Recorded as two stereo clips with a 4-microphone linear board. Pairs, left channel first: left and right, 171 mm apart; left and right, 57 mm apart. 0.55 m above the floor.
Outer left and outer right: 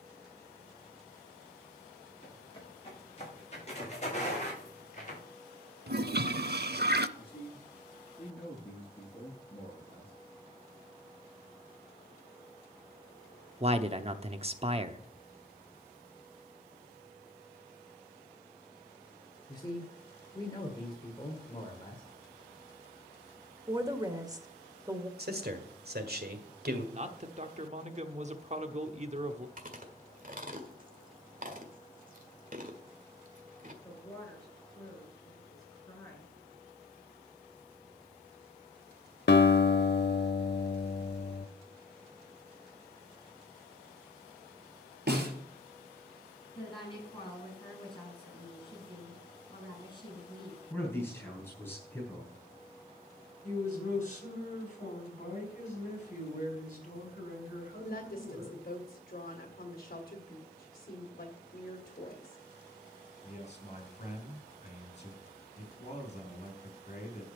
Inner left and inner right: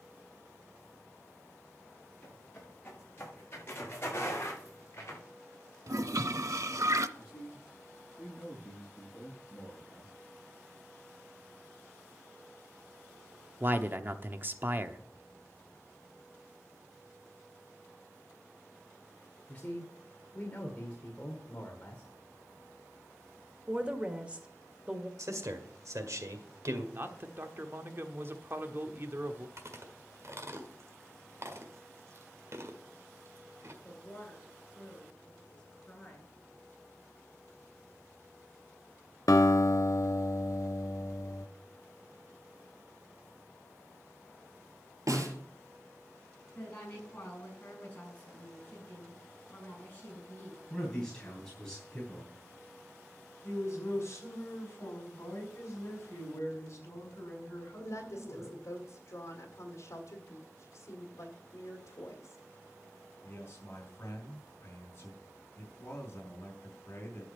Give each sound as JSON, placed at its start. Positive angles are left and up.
{"t": 2.2, "sound": "footsteps", "side_deg": 30, "distance_m": 4.5}
{"t": 5.9, "sound": "a toilet flushing", "side_deg": -70, "distance_m": 0.6}
{"t": 7.2, "sound": "a man speaking", "side_deg": 30, "distance_m": 7.5}
{"t": 13.6, "sound": "a man speaking", "side_deg": -35, "distance_m": 0.9}
{"t": 19.5, "sound": "a man speaking", "side_deg": 25, "distance_m": 2.0}
{"t": 23.7, "sound": "a woman speaking", "side_deg": -20, "distance_m": 1.6}
{"t": 25.2, "sound": "a man speaking", "side_deg": -65, "distance_m": 1.8}
{"t": 26.9, "sound": "a man speaking", "side_deg": -40, "distance_m": 1.1}
{"t": 29.6, "sound": "chewing", "side_deg": -50, "distance_m": 1.6}
{"t": 33.8, "sound": "a woman speaking", "side_deg": 20, "distance_m": 6.0}
{"t": 39.3, "sound": "a guitar", "side_deg": 80, "distance_m": 0.6}
{"t": 45.1, "sound": "a snare drum", "side_deg": -75, "distance_m": 3.5}
{"t": 46.5, "sound": "a woman speaking", "side_deg": 30, "distance_m": 5.5}
{"t": 50.7, "sound": "a man speaking", "side_deg": 15, "distance_m": 4.0}
{"t": 53.4, "sound": "a woman speaking", "side_deg": 45, "distance_m": 5.5}
{"t": 57.8, "sound": "a woman speaking", "side_deg": 60, "distance_m": 1.9}
{"t": 63.2, "sound": "a man speaking", "side_deg": 40, "distance_m": 4.5}